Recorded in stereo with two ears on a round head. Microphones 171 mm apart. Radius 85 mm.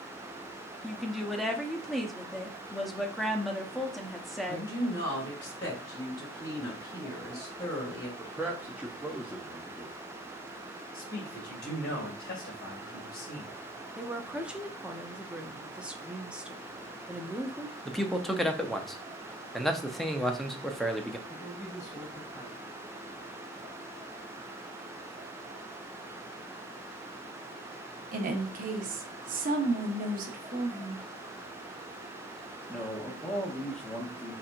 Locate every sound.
0.8 s a woman speaking: centre (ahead or behind), 0.7 m
4.5 s a woman speaking: 20° left (ahead or behind), 2.5 m
8.2 s a man speaking: 5° right (ahead or behind), 0.7 m
10.9 s a man speaking: 55° left (ahead or behind), 2 m
14.0 s a woman speaking: 5° right (ahead or behind), 0.6 m
17.9 s a man speaking: centre (ahead or behind), 0.5 m
21.3 s a man speaking: 40° left (ahead or behind), 2 m
28.1 s a woman speaking: 45° right (ahead or behind), 1.0 m
32.7 s a man speaking: 5° left (ahead or behind), 0.8 m